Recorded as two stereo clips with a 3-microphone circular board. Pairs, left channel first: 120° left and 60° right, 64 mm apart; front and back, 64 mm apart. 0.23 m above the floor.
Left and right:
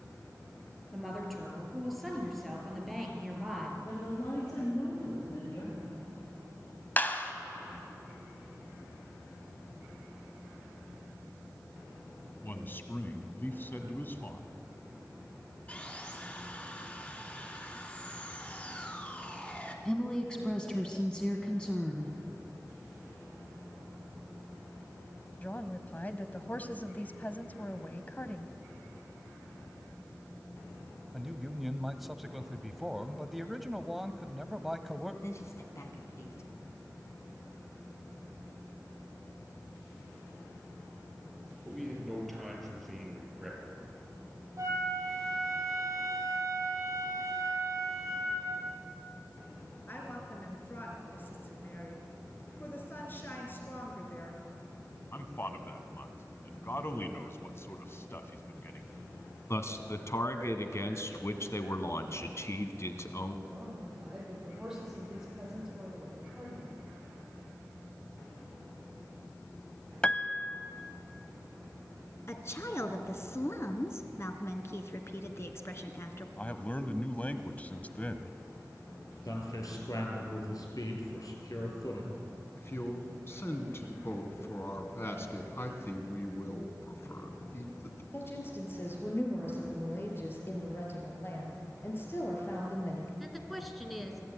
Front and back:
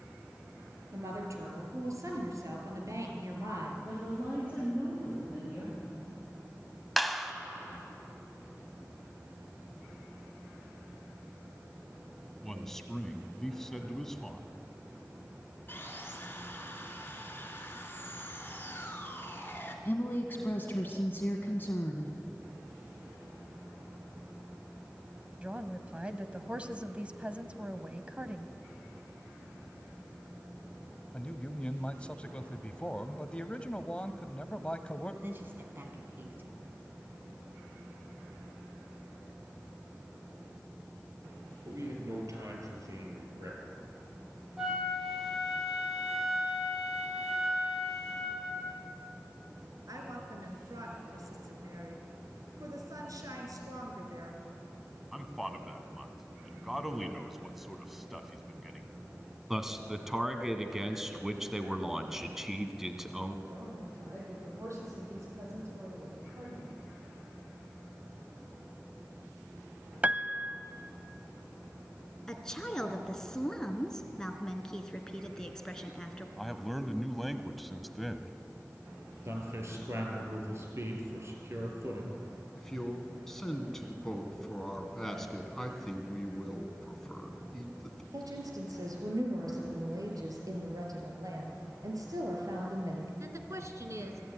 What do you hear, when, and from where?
0.9 s a woman speaking: 150° right, 5 m
3.8 s a woman speaking: 115° left, 9 m
7.0 s a clap: 90° left, 1.5 m
12.4 s a man speaking: 80° left, 1.8 m
15.7 s sawing: 55° left, 2.5 m
19.9 s a woman speaking: 45° left, 1.7 m
25.4 s a woman speaking: 135° left, 1.2 m
31.1 s a man speaking: 25° left, 1.1 m
35.2 s a woman speaking: 135° left, 2.5 m
41.6 s a man speaking: 150° right, 6 m
44.6 s a flute: 95° right, 4.5 m
49.9 s a woman speaking: 175° left, 3.5 m
55.1 s a man speaking: 95° left, 1.9 m
59.5 s a man speaking: 95° left, 1.7 m
63.5 s a woman speaking: 140° right, 9 m
70.0 s a piano: 165° left, 0.8 m
72.3 s a woman speaking: 80° left, 2 m
76.4 s a man speaking: 85° left, 1.1 m
79.2 s a man speaking: 135° left, 5 m
82.5 s a man speaking: 80° left, 2.5 m
88.1 s a woman speaking: 170° left, 4.5 m
93.2 s a woman speaking: 150° right, 2.5 m